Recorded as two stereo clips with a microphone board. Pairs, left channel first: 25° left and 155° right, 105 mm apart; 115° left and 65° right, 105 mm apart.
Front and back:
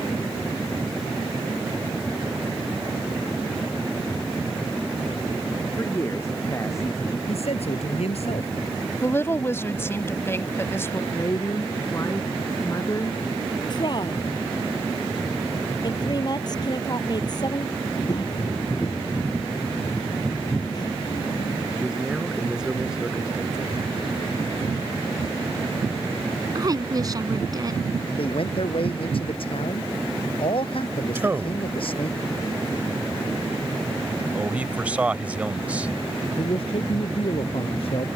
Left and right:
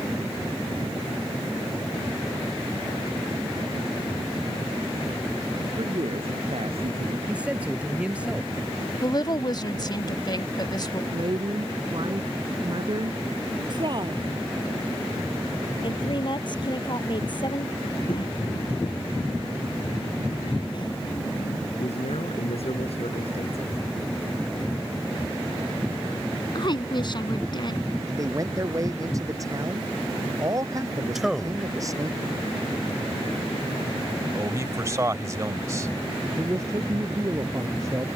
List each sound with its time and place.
5.8 s a man speaking: 40° right
7.3 s a man speaking: 10° left
9.0 s a woman speaking: 80° left
11.1 s a woman speaking: 35° right
13.7 s a woman speaking: 25° right
15.8 s a woman speaking: 70° left
17.8 s a child speaking: 70° left
21.8 s a man speaking: 120° left
26.6 s a woman speaking: 155° left
28.1 s a man speaking: 10° right
31.1 s a man speaking: 145° right
34.4 s a man speaking: 95° right
36.4 s a man speaking: 5° right